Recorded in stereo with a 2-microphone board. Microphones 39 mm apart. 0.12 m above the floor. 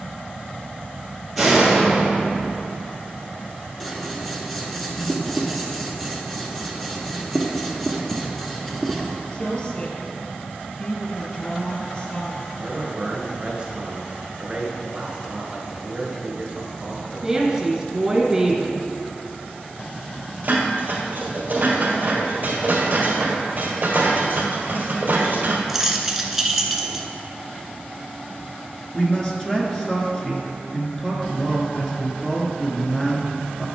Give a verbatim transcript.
Hillscape. Neighborhood drama aside. Little Fern and Redstone. The rain and glass caught like weird figures from afar. Nancy's boy baby. We must tread softly and talk low as we fall through the land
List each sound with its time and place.
1.4 s a door slam: centre (ahead or behind), 2 m
3.8 s scissors: 5° left (ahead or behind), 0.9 m
9.3 s a woman speaking: 35° left (ahead or behind), 2.0 m
12.6 s a man speaking: 25° right (ahead or behind), 1.6 m
17.2 s a woman speaking: 10° right (ahead or behind), 1.2 m
20.4 s dishes clattering: 45° right (ahead or behind), 1.7 m
25.7 s keys jangling: 5° right (ahead or behind), 0.9 m
28.9 s a man speaking: 25° left (ahead or behind), 1.4 m